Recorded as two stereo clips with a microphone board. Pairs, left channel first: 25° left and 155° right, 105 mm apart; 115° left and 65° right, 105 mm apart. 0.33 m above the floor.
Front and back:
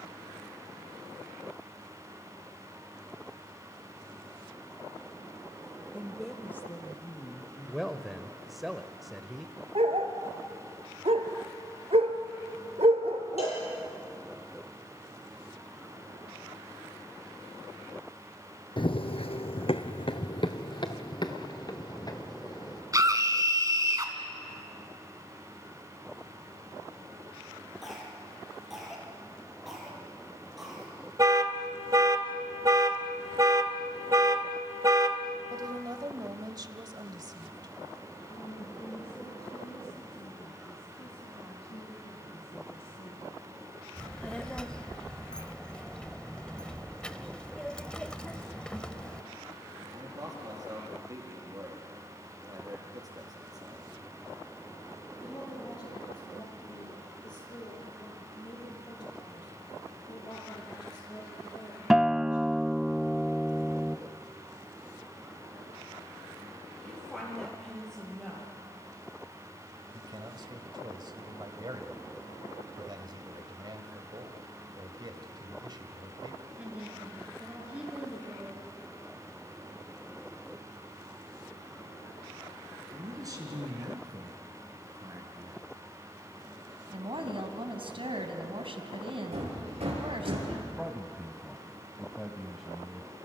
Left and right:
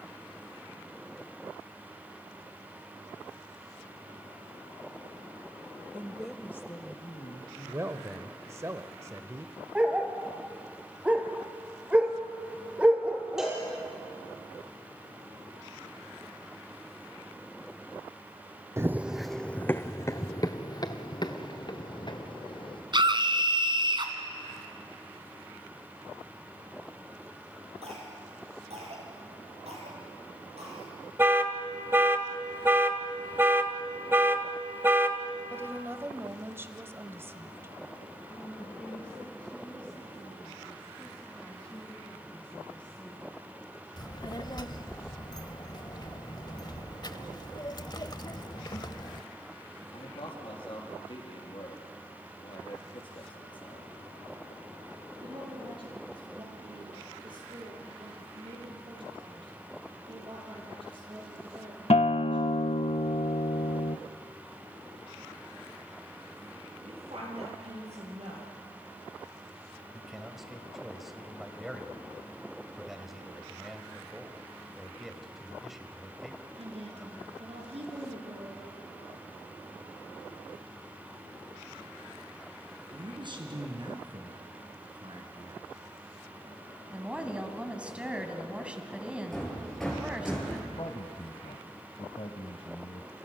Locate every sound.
5.9 s a woman speaking: 110° right, 1.0 m; by 8.6 s 70° left, 3.5 m
7.7 s a man speaking: 70° right, 1.0 m
9.8 s a dog barking: 145° right, 1.6 m
13.4 s a cowbell: 20° left, 8.5 m
18.8 s running footsteps: 5° right, 0.6 m; by 22.8 s 75° left, 3 m
22.9 s a scream: 105° right, 2.5 m
27.8 s a cough: 70° right, 9.5 m
31.2 s an alarm: 125° right, 1.7 m
35.5 s a woman speaking: 125° right, 1.3 m
38.3 s a woman speaking: 35° left, 4 m
44.0 s a child speaking: 100° left, 1.2 m
49.9 s a man speaking: 150° left, 6.5 m
55.2 s a woman speaking: 25° right, 8.5 m
61.9 s a guitar: 115° left, 0.6 m
66.8 s a woman speaking: 65° right, 9.5 m
69.9 s a man speaking: 155° right, 1.9 m
76.6 s a woman speaking: 80° right, 6 m
82.9 s a man speaking: 105° right, 4.5 m
86.9 s a woman speaking: 145° right, 3 m
89.3 s hammering: 160° right, 7.5 m
90.8 s a man speaking: 115° left, 1.6 m